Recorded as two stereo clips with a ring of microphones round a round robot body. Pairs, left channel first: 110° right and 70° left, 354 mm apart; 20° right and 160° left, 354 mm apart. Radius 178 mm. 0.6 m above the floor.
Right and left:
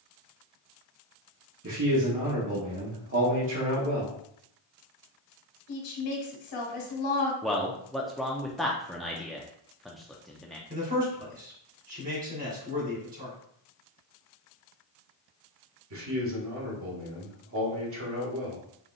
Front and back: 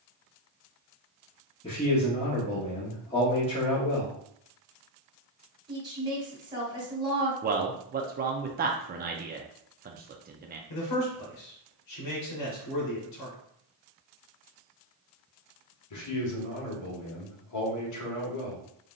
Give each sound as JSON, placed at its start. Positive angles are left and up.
{"t": 1.6, "sound": "a man speaking", "azimuth_deg": 45, "distance_m": 1.5}
{"t": 5.7, "sound": "a woman speaking", "azimuth_deg": -125, "distance_m": 1.7}
{"t": 7.4, "sound": "a man speaking", "azimuth_deg": 155, "distance_m": 0.6}
{"t": 10.7, "sound": "a man speaking", "azimuth_deg": 0, "distance_m": 2.5}
{"t": 15.9, "sound": "a man speaking", "azimuth_deg": 15, "distance_m": 1.7}